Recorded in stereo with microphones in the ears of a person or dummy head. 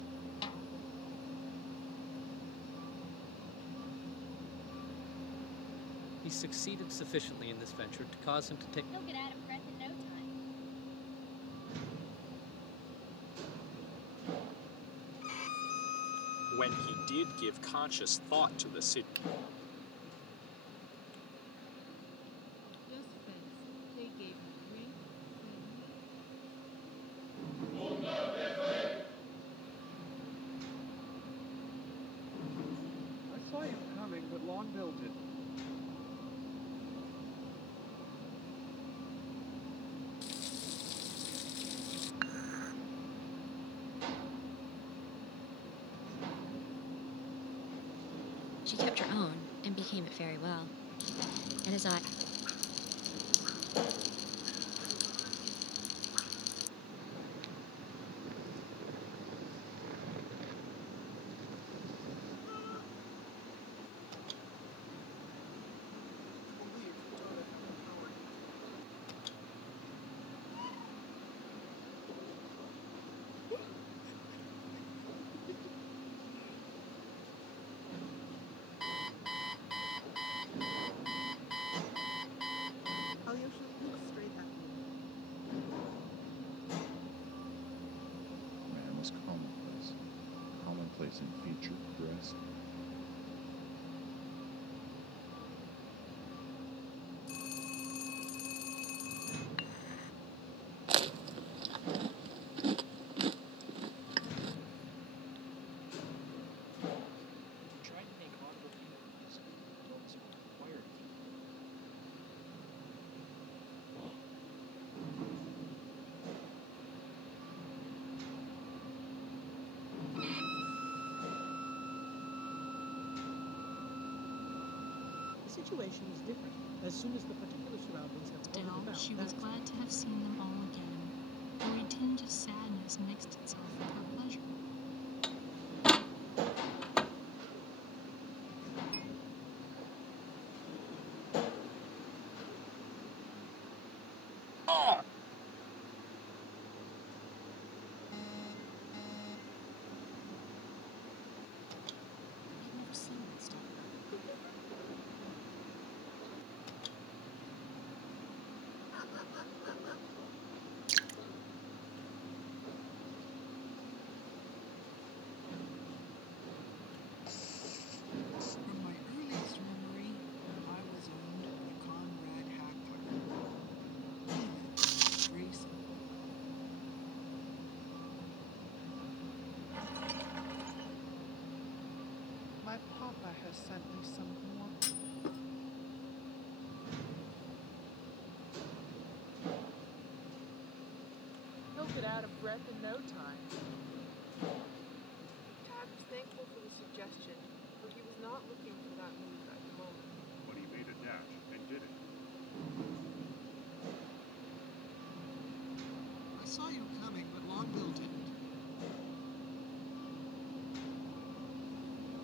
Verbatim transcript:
He succeeded sufficiently in this venture to cause him to take... He'll get out of breath in no time. When he did give conscious thought to the city... I saw him coming, but Longbill didn't. She kept her own, and became it very well. And as I... And featured dress. The situation is different as soon as the particular surroundings have come about. Still, she was glad to have seen them all again, though a tinge of sadness mixed itself with her pleasure. My papa has sent me some more. He'll get out of breath in no time. Dad was thankful for the suggestion, but he was not looking for that move at the moment. But he made a dash and did it. I saw you coming, but Longbill didn't.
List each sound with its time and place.
0.4 s a snare drum: 25° left (ahead or behind)
6.2 s a man speaking: 60° left (ahead or behind)
8.9 s a woman speaking: 35° left (ahead or behind)
15.2 s a violin: 40° left (ahead or behind)
16.5 s a man speaking: 75° left (ahead or behind)
19.1 s a finger snap: 20° right (ahead or behind)
22.9 s a woman speaking: 45° left (ahead or behind)
27.7 s a shout: 5° right (ahead or behind)
33.3 s a man speaking: 15° right (ahead or behind)
40.2 s a running tap: 65° left (ahead or behind)
42.2 s dishes clattering: 60° right (ahead or behind)
48.7 s a woman speaking: 50° left (ahead or behind)
51.0 s dripping: 70° left (ahead or behind)
56.8 s snoring: 50° right (ahead or behind)
62.5 s a shout: 75° left (ahead or behind)
66.5 s a woman speaking: 70° left (ahead or behind)
70.5 s a bird: 85° left
73.5 s a giggle: 15° left (ahead or behind)
78.8 s an alarm clock: centre (ahead or behind)
83.3 s a woman speaking: 60° left (ahead or behind)
88.7 s a man speaking: 60° right (ahead or behind)
97.3 s a phone ringing: 85° left
99.6 s dishes clattering: 45° left (ahead or behind)
100.9 s chewing: 30° right (ahead or behind)
107.7 s a man speaking: 45° right (ahead or behind)
113.9 s a thud: 5° right (ahead or behind)
120.2 s a violin: 10° right (ahead or behind)
125.5 s a man speaking: 20° right (ahead or behind)
128.4 s a woman speaking: 75° left (ahead or behind)
135.2 s a door slam: 5° left (ahead or behind)
138.9 s a clink: 5° right (ahead or behind)
144.7 s a shout: 15° right (ahead or behind)
148.1 s an alarm: 20° left (ahead or behind)
152.6 s a woman speaking: 60° left (ahead or behind)
154.1 s laughter: 55° left (ahead or behind)
158.9 s a dog barking: 70° left (ahead or behind)
160.9 s dripping: 65° right (ahead or behind)
167.3 s breaking glass: 30° left (ahead or behind)
168.7 s a woman speaking: 50° left (ahead or behind)
174.8 s chewing: 70° right (ahead or behind)
179.7 s a rattle: 15° right (ahead or behind)
182.6 s a woman speaking: 15° left (ahead or behind)
184.8 s a clunk: 65° left (ahead or behind)
191.8 s a woman speaking: 20° right (ahead or behind)
195.6 s a woman speaking: 10° left (ahead or behind)
200.5 s a man speaking: 75° left (ahead or behind)
206.4 s a man speaking: 70° left (ahead or behind)